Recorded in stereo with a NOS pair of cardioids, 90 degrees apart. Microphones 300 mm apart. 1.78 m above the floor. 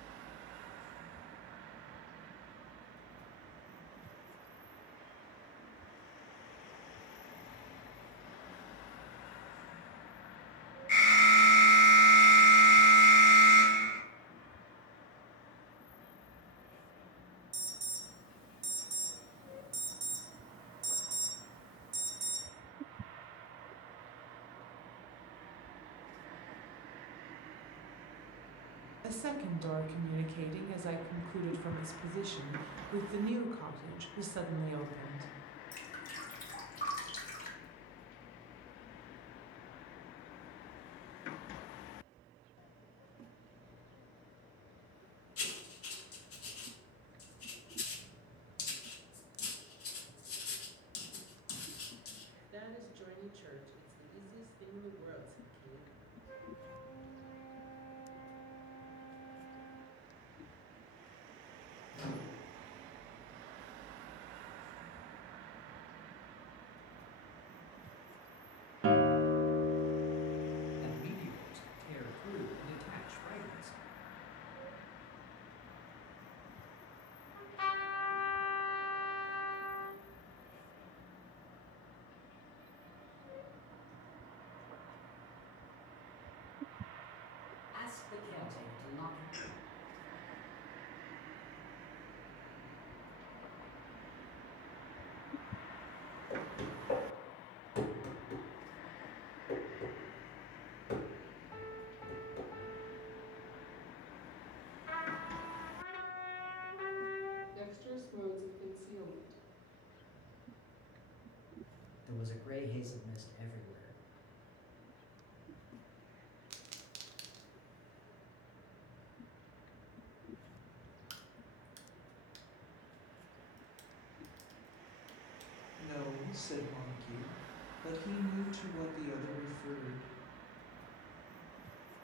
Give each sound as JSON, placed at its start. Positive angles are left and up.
{"t": 10.9, "sound": "an alarm", "azimuth_deg": 35, "distance_m": 1.6}
{"t": 17.5, "sound": "an alarm", "azimuth_deg": -65, "distance_m": 0.9}
{"t": 29.0, "sound": "a woman speaking", "azimuth_deg": -65, "distance_m": 0.6}
{"t": 35.7, "sound": "dripping", "azimuth_deg": 25, "distance_m": 1.1}
{"t": 45.4, "sound": "writing", "azimuth_deg": 50, "distance_m": 0.8}
{"t": 52.4, "sound": "a woman speaking", "azimuth_deg": -45, "distance_m": 0.7}
{"t": 56.2, "sound": "a flute", "azimuth_deg": 20, "distance_m": 1.1}
{"t": 61.9, "sound": "a microwave", "azimuth_deg": 30, "distance_m": 1.4}
{"t": 68.8, "sound": "a guitar", "azimuth_deg": -50, "distance_m": 0.7}
{"t": 70.8, "sound": "a man speaking", "azimuth_deg": 60, "distance_m": 0.7}
{"t": 77.3, "sound": "a trumpet", "azimuth_deg": 20, "distance_m": 0.9}
{"t": 87.7, "sound": "a man speaking", "azimuth_deg": 50, "distance_m": 0.9}
{"t": 89.3, "sound": "a cough", "azimuth_deg": 25, "distance_m": 0.5}
{"t": 96.3, "sound": "knocking", "azimuth_deg": 35, "distance_m": 1.4}
{"t": 101.5, "sound": "a piano", "azimuth_deg": 10, "distance_m": 0.6}
{"t": 104.9, "sound": "a trumpet", "azimuth_deg": 35, "distance_m": 0.7}
{"t": 107.5, "sound": "a woman speaking", "azimuth_deg": -15, "distance_m": 1.1}
{"t": 112.1, "sound": "a man speaking", "azimuth_deg": 50, "distance_m": 1.0}
{"t": 116.5, "sound": "a pop", "azimuth_deg": -65, "distance_m": 0.5}
{"t": 121.1, "sound": "a crack", "azimuth_deg": -25, "distance_m": 0.5}
{"t": 125.8, "sound": "a woman speaking", "azimuth_deg": 10, "distance_m": 1.0}